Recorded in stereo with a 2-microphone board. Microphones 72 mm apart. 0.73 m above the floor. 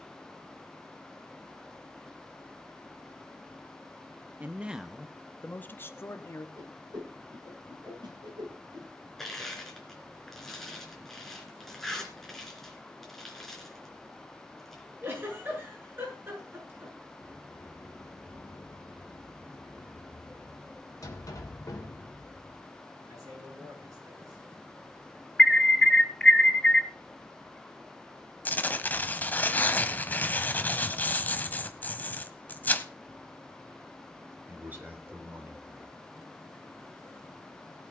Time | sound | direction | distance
4.4 | a man speaking | 25° right (ahead or behind) | 0.9 m
6.6 | a whoosh | 70° right (ahead or behind) | 9.5 m
9.2 | crushing | centre (ahead or behind) | 4 m
15.0 | a giggle | 35° right (ahead or behind) | 8 m
17.2 | a sliding door | 50° left (ahead or behind) | 3 m
23.1 | a man speaking | 50° right (ahead or behind) | 10 m
25.4 | an alarm | 10° left (ahead or behind) | 0.9 m
28.4 | tearing paper | 25° left (ahead or behind) | 0.9 m
34.5 | a man speaking | 25° right (ahead or behind) | 3.5 m